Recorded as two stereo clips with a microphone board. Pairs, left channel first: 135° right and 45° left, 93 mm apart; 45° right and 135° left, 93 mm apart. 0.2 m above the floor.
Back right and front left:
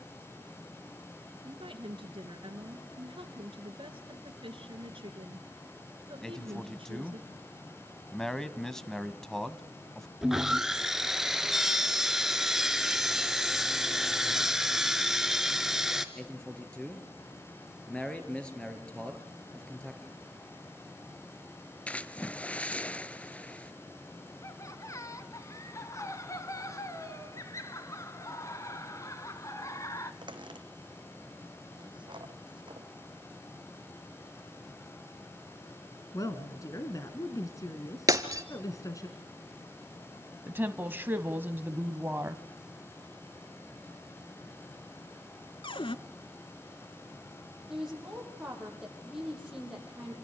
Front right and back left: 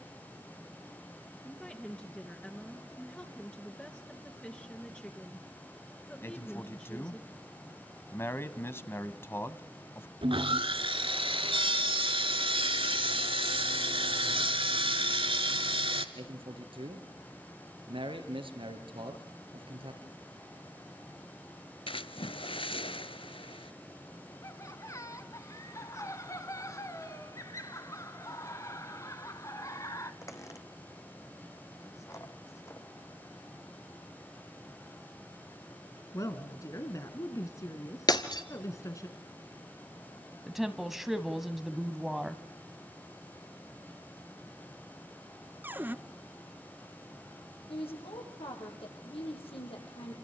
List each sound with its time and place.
1.4 s a woman speaking: 30° left, 2.5 m
6.2 s a man speaking: 55° right, 1.3 m
10.2 s sawing: 130° left, 1.6 m
16.1 s a man speaking: 145° left, 4 m
21.9 s a splash: 60° right, 0.7 m
24.4 s laughter: 90° right, 1.8 m
30.2 s a squeak: 10° left, 1.6 m
36.1 s a woman speaking: 90° right, 1.9 m
38.1 s breaking glass: 5° right, 2.0 m
40.5 s a woman speaking: 55° left, 1.2 m
45.6 s a cupboard door: 155° right, 0.9 m
47.7 s a woman speaking: 40° right, 8.5 m